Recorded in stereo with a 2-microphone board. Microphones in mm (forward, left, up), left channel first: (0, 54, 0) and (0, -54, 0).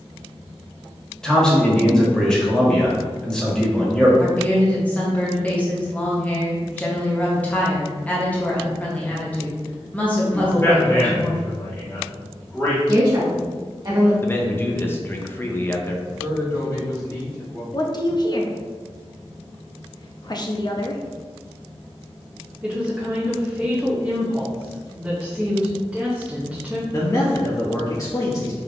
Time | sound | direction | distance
1.2 | a man speaking | 5° left (ahead or behind) | 1.0 m
4.2 | a woman speaking | 15° left (ahead or behind) | 0.8 m
10.3 | a man speaking | 25° left (ahead or behind) | 1.4 m
12.9 | a woman speaking | 40° right (ahead or behind) | 1.4 m
14.2 | a man speaking | 20° left (ahead or behind) | 0.6 m
16.0 | a man speaking | 35° left (ahead or behind) | 1.4 m
17.7 | a woman speaking | 40° left (ahead or behind) | 0.6 m
22.6 | a woman speaking | 10° right (ahead or behind) | 0.6 m
26.9 | a man speaking | 35° left (ahead or behind) | 0.7 m